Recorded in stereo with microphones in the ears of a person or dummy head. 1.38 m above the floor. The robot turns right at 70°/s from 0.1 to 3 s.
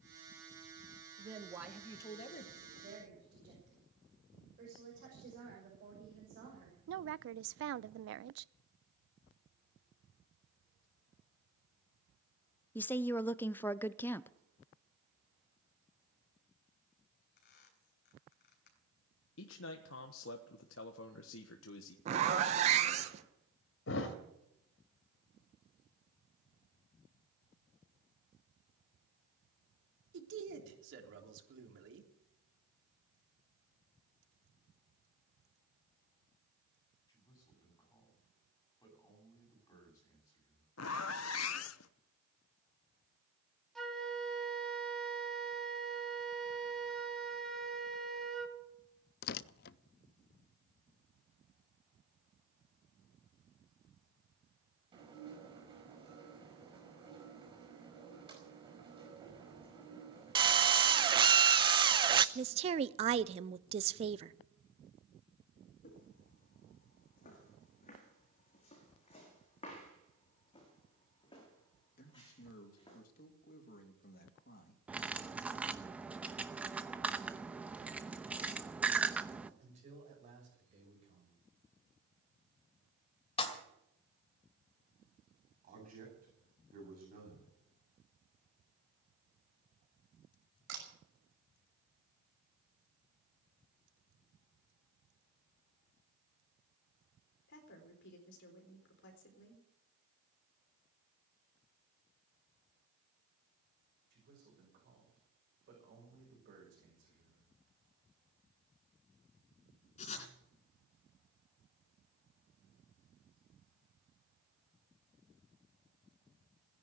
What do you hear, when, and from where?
1.2 s a woman speaking: 35° right, 1.4 m; by 2.5 s 55° left, 1.4 m
2.5 s a woman speaking: 155° right, 6.5 m; by 6.8 s 120° right, 6.5 m
6.9 s a woman speaking: 85° right, 0.5 m
12.8 s a woman speaking: 15° left (ahead or behind), 0.5 m
17.4 s a squeak: 55° left (ahead or behind), 3.5 m
19.4 s a man speaking: 70° left (ahead or behind), 1.3 m
22.1 s a zipper: 35° right (ahead or behind), 1.5 m
23.9 s a thud: 70° left (ahead or behind), 2.5 m
30.1 s a man speaking: 65° right (ahead or behind), 3.5 m
37.1 s a man speaking: 10° left (ahead or behind), 8 m
40.8 s a zipper: 85° left, 0.7 m
43.8 s a flute: 5° left (ahead or behind), 1.9 m
49.2 s tearing paper: 60° left (ahead or behind), 0.5 m
54.9 s dishes clattering: 35° right (ahead or behind), 5 m
60.4 s a drill: 30° right (ahead or behind), 0.5 m
62.4 s a woman speaking: 30° right (ahead or behind), 0.5 m
65.8 s footsteps: 45° left (ahead or behind), 4.5 m; by 73.0 s 15° left (ahead or behind), 6.5 m
72.0 s a man speaking: 60° left (ahead or behind), 3 m
74.9 s cutlery clinking: 10° right (ahead or behind), 0.8 m
79.6 s a man speaking: 45° right (ahead or behind), 7 m
83.4 s a pop: 35° left (ahead or behind), 2.5 m
85.6 s a man speaking: 55° right (ahead or behind), 8 m
90.7 s a camera shutter: 75° right (ahead or behind), 6.5 m
97.5 s a woman speaking: 60° left (ahead or behind), 4 m
104.1 s a man speaking: 60° right (ahead or behind), 6.5 m
110.0 s writing: 45° left (ahead or behind), 2.5 m